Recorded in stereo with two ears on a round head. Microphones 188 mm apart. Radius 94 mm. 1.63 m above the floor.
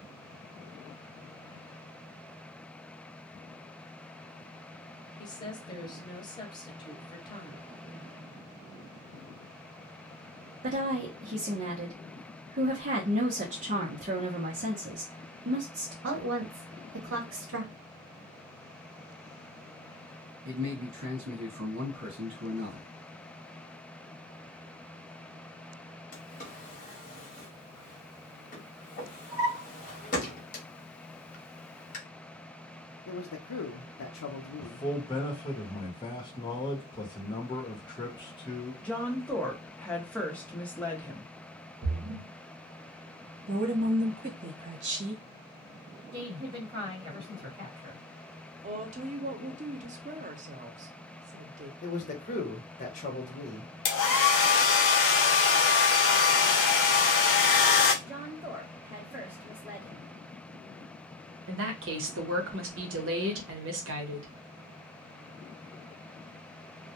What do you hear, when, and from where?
5.2 s a woman speaking: 20° left (ahead or behind), 0.8 m
10.6 s a woman speaking: 40° right (ahead or behind), 0.7 m
16.0 s a woman speaking: 65° right (ahead or behind), 0.6 m
20.4 s a man speaking: 65° right (ahead or behind), 1.3 m
26.1 s a drawer: 40° left (ahead or behind), 1.1 m
33.1 s a man speaking: 85° left, 0.5 m
34.6 s a man speaking: 25° left (ahead or behind), 0.9 m
38.8 s a woman speaking: 5° left (ahead or behind), 0.8 m
41.8 s a splash: 40° right (ahead or behind), 0.9 m
43.5 s a woman speaking: 60° right (ahead or behind), 1.2 m
46.1 s a woman speaking: 20° right (ahead or behind), 1.1 m
48.6 s a woman speaking: 35° right (ahead or behind), 0.6 m
51.8 s a man speaking: 35° left (ahead or behind), 0.9 m
53.9 s a hair dryer: 65° left (ahead or behind), 0.6 m
58.0 s a woman speaking: 10° right (ahead or behind), 1.1 m
61.5 s a woman speaking: 65° right (ahead or behind), 0.9 m